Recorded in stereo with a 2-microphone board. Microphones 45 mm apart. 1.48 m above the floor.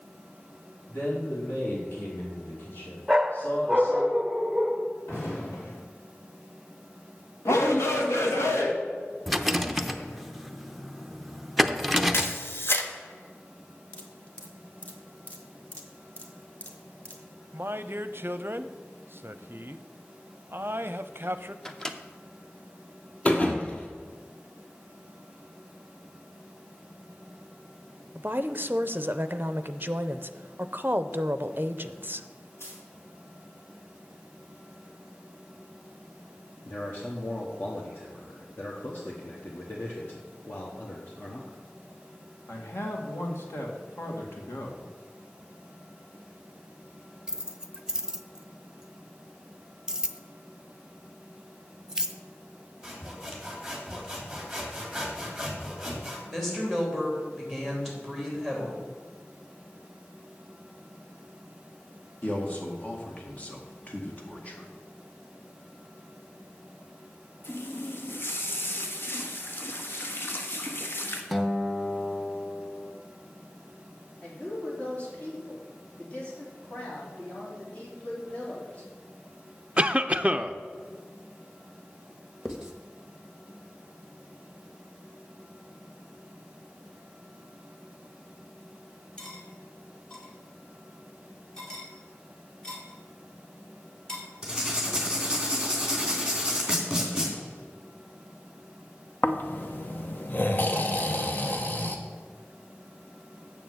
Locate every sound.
0.9 s a man speaking: 45° left (ahead or behind), 4.5 m
3.1 s a dog barking: 10° right (ahead or behind), 0.8 m
5.1 s an explosion: 70° left (ahead or behind), 3.5 m
7.5 s a shout: 85° left, 1.9 m
9.3 s a rattle: 5° right (ahead or behind), 0.6 m
12.1 s a camera shutter: 55° left (ahead or behind), 0.9 m
13.9 s dripping: 35° left (ahead or behind), 1.1 m
17.5 s a man speaking: 55° right (ahead or behind), 0.5 m
21.6 s a microwave: 10° left (ahead or behind), 0.6 m
23.2 s a thud: 25° left (ahead or behind), 1.7 m
28.1 s a woman speaking: 45° right (ahead or behind), 0.5 m
32.6 s a dropped coin: 80° left, 5.5 m
36.6 s a man speaking: 50° left (ahead or behind), 1.3 m
42.5 s a man speaking: 65° left (ahead or behind), 2 m
47.3 s keys jangling: 15° right (ahead or behind), 0.6 m
52.8 s sawing: 5° right (ahead or behind), 3 m
56.3 s a woman speaking: 5° left (ahead or behind), 3.5 m
62.2 s a man speaking: 35° left (ahead or behind), 1.8 m
67.4 s a running tap: 55° left (ahead or behind), 1.1 m
71.3 s a guitar: centre (ahead or behind), 0.9 m
74.2 s a woman speaking: 30° left (ahead or behind), 4 m
79.8 s a cough: 25° right (ahead or behind), 0.5 m
82.5 s writing: 15° right (ahead or behind), 1.0 m
89.2 s cutlery clinking: 15° left (ahead or behind), 2.0 m
94.4 s writing: 10° right (ahead or behind), 3 m
99.2 s snoring: 45° left (ahead or behind), 0.9 m